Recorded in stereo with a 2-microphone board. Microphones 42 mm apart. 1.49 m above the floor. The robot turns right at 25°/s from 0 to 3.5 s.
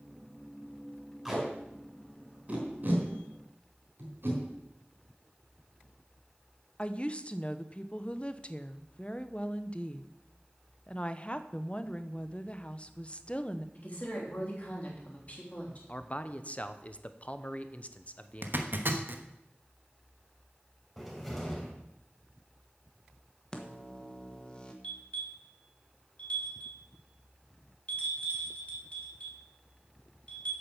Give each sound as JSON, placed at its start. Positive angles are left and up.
{"t": 1.2, "sound": "tape being pulled", "side_deg": -5, "distance_m": 4.5}
{"t": 6.8, "sound": "a woman speaking", "side_deg": 30, "distance_m": 0.7}
{"t": 13.8, "sound": "a woman speaking", "side_deg": 30, "distance_m": 3.0}
{"t": 15.9, "sound": "a man speaking", "side_deg": 30, "distance_m": 0.8}
{"t": 18.4, "sound": "a zipper", "side_deg": -50, "distance_m": 1.1}
{"t": 21.0, "sound": "a cupboard door", "side_deg": 0, "distance_m": 3.0}
{"t": 23.5, "sound": "a microwave", "side_deg": 20, "distance_m": 1.4}
{"t": 24.8, "sound": "a bell", "side_deg": 35, "distance_m": 4.0}